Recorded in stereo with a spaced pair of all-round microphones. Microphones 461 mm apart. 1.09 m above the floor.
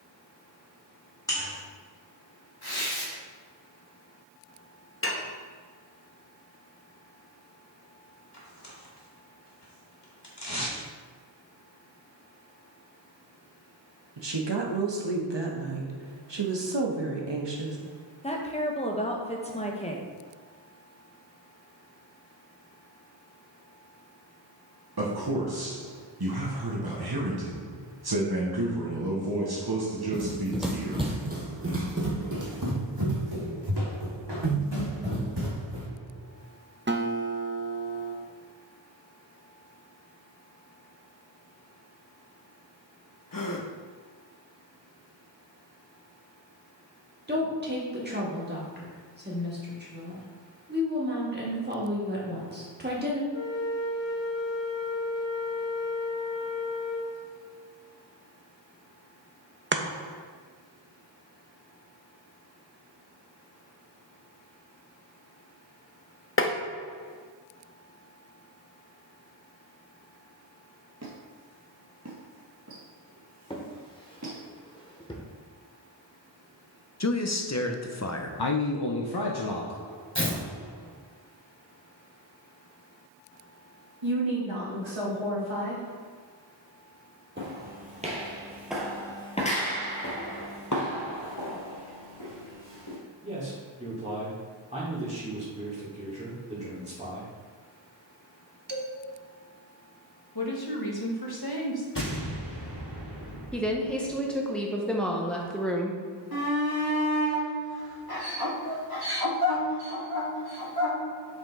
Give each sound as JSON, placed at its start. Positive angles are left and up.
{"t": 1.3, "sound": "a buzzer", "side_deg": 5, "distance_m": 1.9}
{"t": 2.6, "sound": "tearing paper", "side_deg": 55, "distance_m": 1.7}
{"t": 5.0, "sound": "dishes clattering", "side_deg": 30, "distance_m": 0.6}
{"t": 8.3, "sound": "tearing paper", "side_deg": 60, "distance_m": 1.4}
{"t": 14.2, "sound": "a woman speaking", "side_deg": -65, "distance_m": 1.0}
{"t": 18.2, "sound": "a woman speaking", "side_deg": 15, "distance_m": 0.9}
{"t": 25.0, "sound": "a man speaking", "side_deg": -55, "distance_m": 1.0}
{"t": 30.1, "sound": "running footsteps", "side_deg": 10, "distance_m": 1.3}
{"t": 36.9, "sound": "a guitar", "side_deg": -25, "distance_m": 0.7}
{"t": 43.3, "sound": "a gasp", "side_deg": 45, "distance_m": 0.7}
{"t": 47.3, "sound": "a woman speaking", "side_deg": -20, "distance_m": 1.6}
{"t": 53.3, "sound": "a flute", "side_deg": 70, "distance_m": 0.7}
{"t": 59.7, "sound": "chopping", "side_deg": -25, "distance_m": 0.5}
{"t": 66.4, "sound": "tapping", "side_deg": 30, "distance_m": 0.6}
{"t": 71.0, "sound": "a squeak", "side_deg": -35, "distance_m": 1.6}
{"t": 73.5, "sound": "a drawer", "side_deg": 10, "distance_m": 0.9}
{"t": 77.0, "sound": "a man speaking", "side_deg": 35, "distance_m": 0.6}
{"t": 78.4, "sound": "a man speaking", "side_deg": 55, "distance_m": 0.6}
{"t": 80.2, "sound": "tearing paper", "side_deg": 25, "distance_m": 1.3}
{"t": 84.0, "sound": "a woman speaking", "side_deg": -75, "distance_m": 2.0}
{"t": 87.4, "sound": "footsteps", "side_deg": -25, "distance_m": 1.8}
{"t": 93.2, "sound": "a man speaking", "side_deg": -15, "distance_m": 2.5}
{"t": 98.7, "sound": "a man speaking", "side_deg": -60, "distance_m": 1.1}
{"t": 100.3, "sound": "a woman speaking", "side_deg": 55, "distance_m": 1.1}
{"t": 102.0, "sound": "an explosion", "side_deg": 60, "distance_m": 2.5}
{"t": 103.5, "sound": "a woman speaking", "side_deg": 0, "distance_m": 0.9}
{"t": 106.3, "sound": "a shout", "side_deg": -50, "distance_m": 2.5}